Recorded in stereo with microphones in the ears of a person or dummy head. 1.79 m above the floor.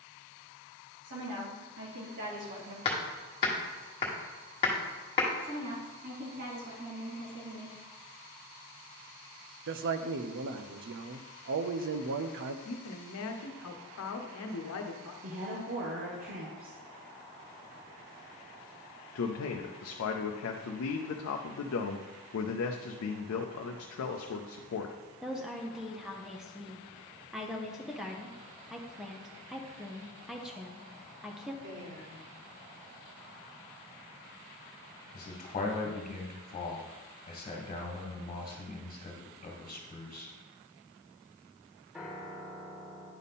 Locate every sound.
1.0 s a woman speaking: 80° right, 3 m; by 2.8 s 60° right (ahead or behind), 3 m
2.9 s hammering: 30° left (ahead or behind), 1.4 m
5.4 s a woman speaking: 55° right (ahead or behind), 3 m
9.7 s a man speaking: 70° right (ahead or behind), 0.6 m
12.7 s a woman speaking: 85° left, 1.0 m
15.2 s a woman speaking: 50° right (ahead or behind), 1.0 m
19.1 s a man speaking: 75° left (ahead or behind), 0.6 m
25.2 s a woman speaking: centre (ahead or behind), 0.7 m
31.6 s a woman speaking: 75° right (ahead or behind), 3.5 m
35.1 s a man speaking: 40° left (ahead or behind), 1.8 m
41.9 s a piano: 10° right (ahead or behind), 1.6 m